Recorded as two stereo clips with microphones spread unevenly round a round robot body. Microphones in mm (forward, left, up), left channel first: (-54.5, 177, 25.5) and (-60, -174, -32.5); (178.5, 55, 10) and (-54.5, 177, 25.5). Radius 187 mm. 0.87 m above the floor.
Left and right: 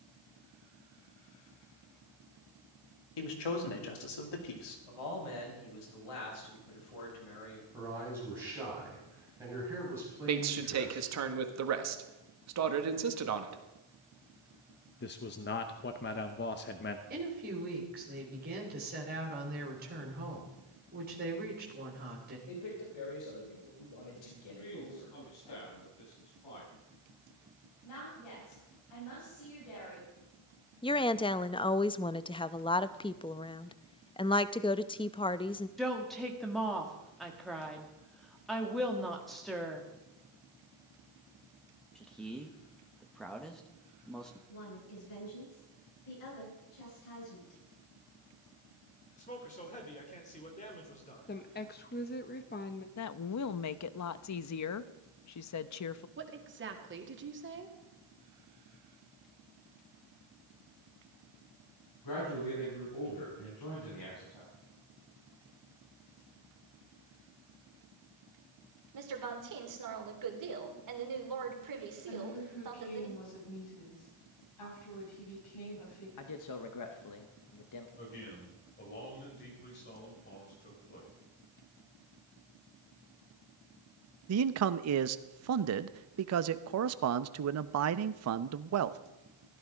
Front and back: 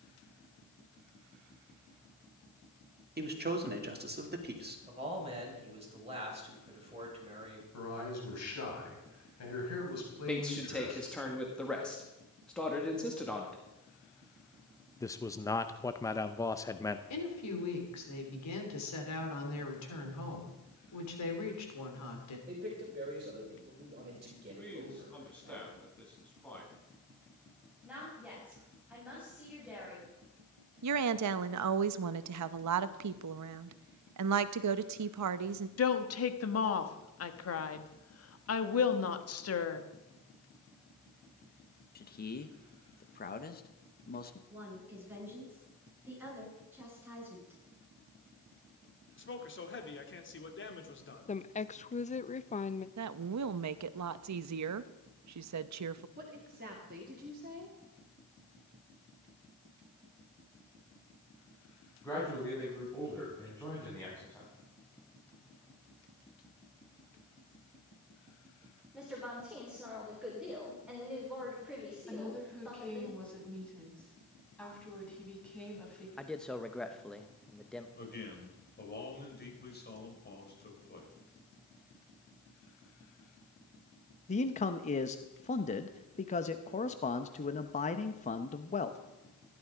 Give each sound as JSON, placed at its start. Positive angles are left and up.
{"t": 3.2, "sound": "a man speaking", "azimuth_deg": 100, "distance_m": 2.5}
{"t": 4.9, "sound": "a man speaking", "azimuth_deg": 85, "distance_m": 4.5}
{"t": 7.7, "sound": "a man speaking", "azimuth_deg": -10, "distance_m": 6.0}
{"t": 10.3, "sound": "a man speaking", "azimuth_deg": -110, "distance_m": 1.5}
{"t": 15.0, "sound": "a man speaking", "azimuth_deg": 35, "distance_m": 0.7}
{"t": 17.1, "sound": "a woman speaking", "azimuth_deg": -25, "distance_m": 3.5}
{"t": 22.5, "sound": "a man speaking", "azimuth_deg": 100, "distance_m": 3.5}
{"t": 24.6, "sound": "a man speaking", "azimuth_deg": 55, "distance_m": 8.0}
{"t": 27.8, "sound": "a woman speaking", "azimuth_deg": 65, "distance_m": 6.0}
{"t": 30.8, "sound": "a woman speaking", "azimuth_deg": 170, "distance_m": 0.6}
{"t": 35.8, "sound": "a woman speaking", "azimuth_deg": -5, "distance_m": 1.4}
{"t": 42.0, "sound": "a man speaking", "azimuth_deg": -10, "distance_m": 1.2}
{"t": 44.5, "sound": "a woman speaking", "azimuth_deg": 70, "distance_m": 10.0}
{"t": 49.2, "sound": "a man speaking", "azimuth_deg": 15, "distance_m": 2.5}
{"t": 51.3, "sound": "a woman speaking", "azimuth_deg": 25, "distance_m": 0.7}
{"t": 53.0, "sound": "a woman speaking", "azimuth_deg": 135, "distance_m": 0.7}
{"t": 56.2, "sound": "a woman speaking", "azimuth_deg": -145, "distance_m": 1.8}
{"t": 62.0, "sound": "a man speaking", "azimuth_deg": 50, "distance_m": 7.0}
{"t": 68.9, "sound": "a woman speaking", "azimuth_deg": -120, "distance_m": 3.0}
{"t": 72.1, "sound": "a woman speaking", "azimuth_deg": 60, "distance_m": 6.5}
{"t": 76.2, "sound": "a man speaking", "azimuth_deg": 55, "distance_m": 0.9}
{"t": 78.0, "sound": "a man speaking", "azimuth_deg": 25, "distance_m": 5.0}
{"t": 84.3, "sound": "a man speaking", "azimuth_deg": -85, "distance_m": 0.6}